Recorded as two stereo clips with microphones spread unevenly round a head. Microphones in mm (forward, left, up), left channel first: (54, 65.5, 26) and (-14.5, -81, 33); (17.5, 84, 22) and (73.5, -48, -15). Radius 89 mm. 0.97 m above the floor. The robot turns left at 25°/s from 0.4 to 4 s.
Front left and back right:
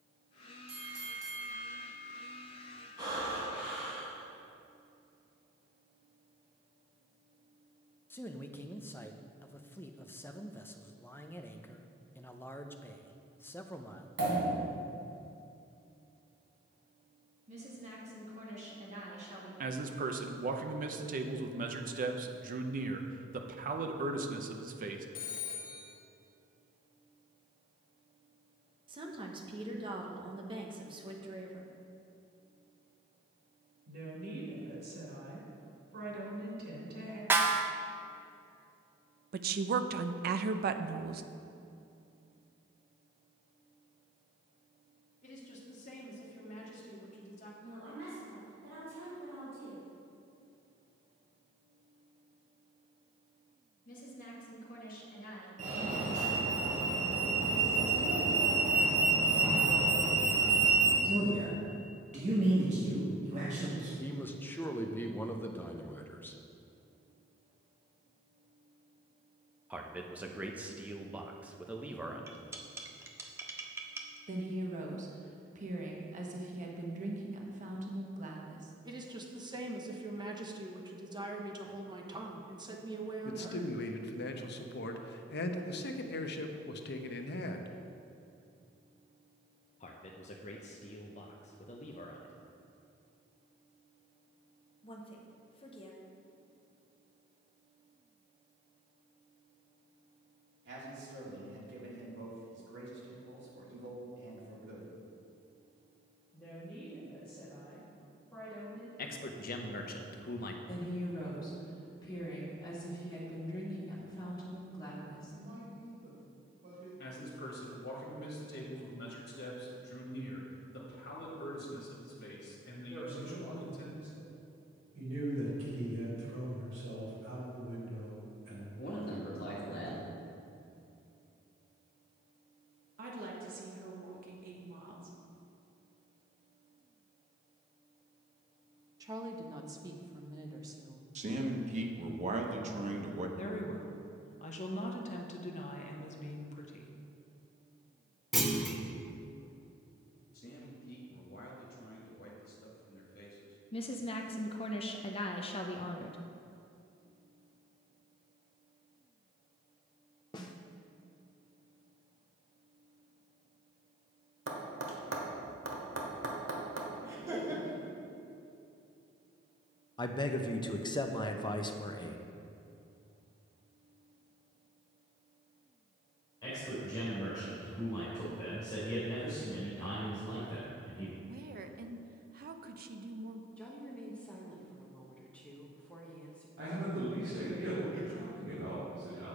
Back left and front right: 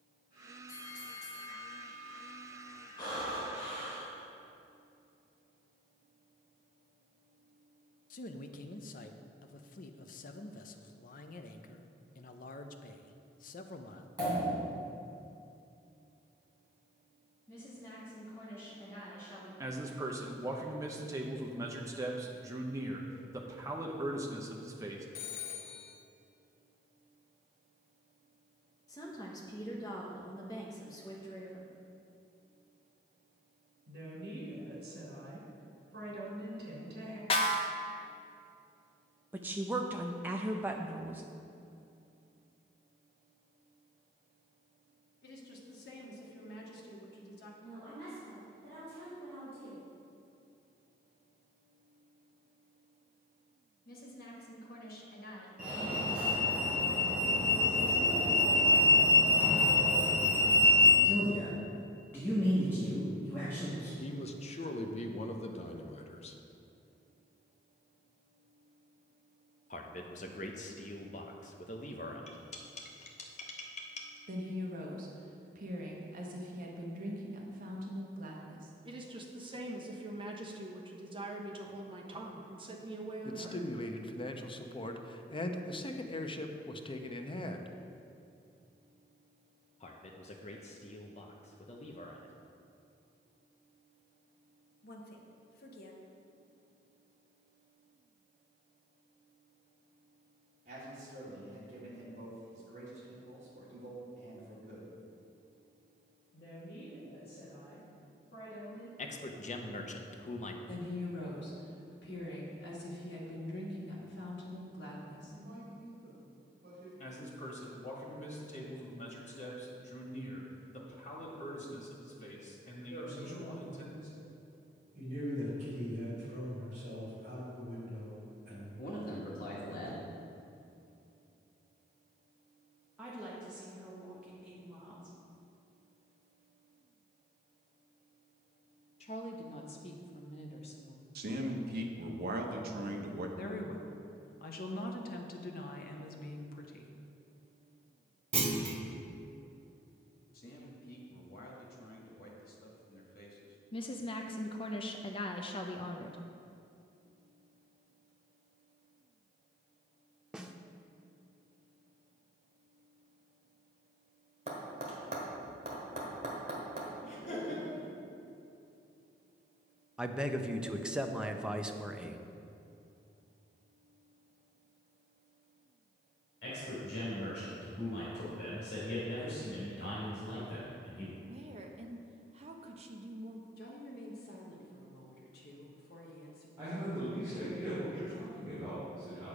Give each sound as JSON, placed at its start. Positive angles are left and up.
{"t": 0.7, "sound": "a bell", "azimuth_deg": -170, "distance_m": 1.5}
{"t": 3.0, "sound": "breathing", "azimuth_deg": 180, "distance_m": 2.5}
{"t": 8.1, "sound": "a man speaking", "azimuth_deg": 130, "distance_m": 0.5}
{"t": 14.2, "sound": "a pop", "azimuth_deg": -140, "distance_m": 2.5}
{"t": 17.5, "sound": "a woman speaking", "azimuth_deg": -165, "distance_m": 1.7}
{"t": 19.6, "sound": "a man speaking", "azimuth_deg": -115, "distance_m": 0.7}
{"t": 25.1, "sound": "a phone ringing", "azimuth_deg": 105, "distance_m": 0.9}
{"t": 28.9, "sound": "a woman speaking", "azimuth_deg": -170, "distance_m": 1.0}
{"t": 33.9, "sound": "a woman speaking", "azimuth_deg": -90, "distance_m": 3.0}
{"t": 37.3, "sound": "a snare drum", "azimuth_deg": 170, "distance_m": 0.5}
{"t": 39.3, "sound": "a woman speaking", "azimuth_deg": -135, "distance_m": 0.5}
{"t": 45.2, "sound": "a woman speaking", "azimuth_deg": 115, "distance_m": 1.7}
{"t": 47.6, "sound": "a woman speaking", "azimuth_deg": -125, "distance_m": 3.0}
{"t": 53.9, "sound": "a woman speaking", "azimuth_deg": 95, "distance_m": 1.9}
{"t": 55.6, "sound": "a fire alarm", "azimuth_deg": -130, "distance_m": 1.7}
{"t": 61.0, "sound": "a man speaking", "azimuth_deg": -165, "distance_m": 1.5}
{"t": 64.0, "sound": "a man speaking", "azimuth_deg": 120, "distance_m": 0.6}
{"t": 69.7, "sound": "a man speaking", "azimuth_deg": 165, "distance_m": 0.7}
{"t": 72.3, "sound": "cutlery clinking", "azimuth_deg": 170, "distance_m": 0.6}
{"t": 74.3, "sound": "a woman speaking", "azimuth_deg": -75, "distance_m": 1.1}
{"t": 78.8, "sound": "a woman speaking", "azimuth_deg": -60, "distance_m": 1.1}
{"t": 83.2, "sound": "a man speaking", "azimuth_deg": 55, "distance_m": 0.8}
{"t": 89.8, "sound": "a man speaking", "azimuth_deg": 75, "distance_m": 0.6}
{"t": 94.8, "sound": "a woman speaking", "azimuth_deg": 115, "distance_m": 1.2}
{"t": 100.7, "sound": "a man speaking", "azimuth_deg": -115, "distance_m": 3.0}
{"t": 106.3, "sound": "a woman speaking", "azimuth_deg": 145, "distance_m": 2.0}
{"t": 109.0, "sound": "a man speaking", "azimuth_deg": 75, "distance_m": 1.0}
{"t": 110.7, "sound": "a woman speaking", "azimuth_deg": 135, "distance_m": 2.5}
{"t": 115.3, "sound": "a woman speaking", "azimuth_deg": -85, "distance_m": 2.5}
{"t": 117.0, "sound": "a man speaking", "azimuth_deg": 75, "distance_m": 1.7}
{"t": 122.9, "sound": "a man speaking", "azimuth_deg": 165, "distance_m": 2.5}
{"t": 125.0, "sound": "a man speaking", "azimuth_deg": -120, "distance_m": 3.5}
{"t": 128.8, "sound": "a man speaking", "azimuth_deg": 90, "distance_m": 1.5}
{"t": 133.0, "sound": "a woman speaking", "azimuth_deg": -140, "distance_m": 1.4}
{"t": 139.0, "sound": "a woman speaking", "azimuth_deg": 175, "distance_m": 0.8}
{"t": 141.2, "sound": "a man speaking", "azimuth_deg": -70, "distance_m": 1.0}
{"t": 143.4, "sound": "a woman speaking", "azimuth_deg": 95, "distance_m": 1.0}
{"t": 148.3, "sound": "a clunk", "azimuth_deg": -25, "distance_m": 1.4}
{"t": 150.3, "sound": "a man speaking", "azimuth_deg": 95, "distance_m": 1.9}
{"t": 153.7, "sound": "a woman speaking", "azimuth_deg": 60, "distance_m": 0.6}
{"t": 160.3, "sound": "a snare drum", "azimuth_deg": 50, "distance_m": 0.5}
{"t": 164.5, "sound": "tapping", "azimuth_deg": -130, "distance_m": 1.3}
{"t": 167.0, "sound": "laughter", "azimuth_deg": 170, "distance_m": 1.3}
{"t": 170.0, "sound": "a man speaking", "azimuth_deg": 5, "distance_m": 0.7}
{"t": 176.4, "sound": "a man speaking", "azimuth_deg": 135, "distance_m": 3.5}
{"t": 181.2, "sound": "a woman speaking", "azimuth_deg": -95, "distance_m": 0.7}
{"t": 183.6, "sound": "a woman speaking", "azimuth_deg": 145, "distance_m": 1.1}
{"t": 186.6, "sound": "a man speaking", "azimuth_deg": -140, "distance_m": 2.5}